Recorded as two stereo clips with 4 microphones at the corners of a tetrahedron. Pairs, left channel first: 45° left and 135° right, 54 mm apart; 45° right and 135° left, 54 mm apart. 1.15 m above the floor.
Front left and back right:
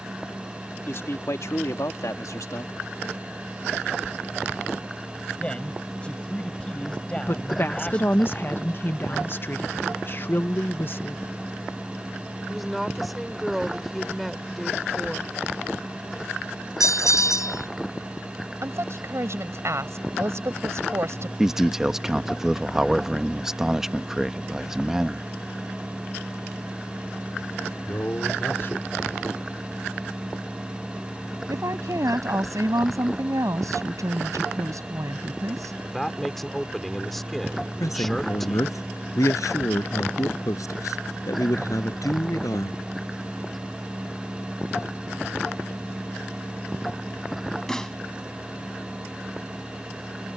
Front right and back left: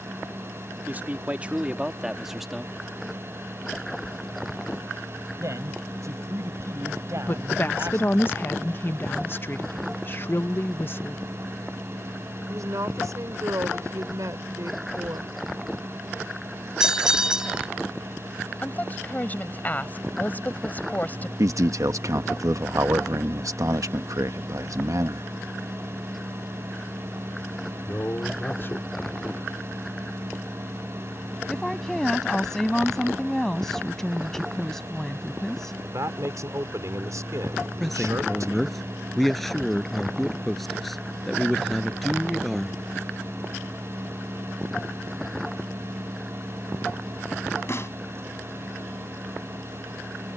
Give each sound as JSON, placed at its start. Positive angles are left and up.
{"t": 0.8, "sound": "a man speaking", "azimuth_deg": 80}
{"t": 5.4, "sound": "a man speaking", "azimuth_deg": 115}
{"t": 7.2, "sound": "a woman speaking", "azimuth_deg": 0}
{"t": 12.5, "sound": "a woman speaking", "azimuth_deg": 135}
{"t": 16.8, "sound": "a bell", "azimuth_deg": 60}
{"t": 18.6, "sound": "a woman speaking", "azimuth_deg": -105}
{"t": 21.4, "sound": "a man speaking", "azimuth_deg": 145}
{"t": 27.9, "sound": "a man speaking", "azimuth_deg": 0}
{"t": 31.5, "sound": "a woman speaking", "azimuth_deg": -125}
{"t": 35.8, "sound": "a man speaking", "azimuth_deg": 130}
{"t": 37.8, "sound": "a man speaking", "azimuth_deg": 40}
{"t": 47.7, "sound": "a snare drum", "azimuth_deg": -35}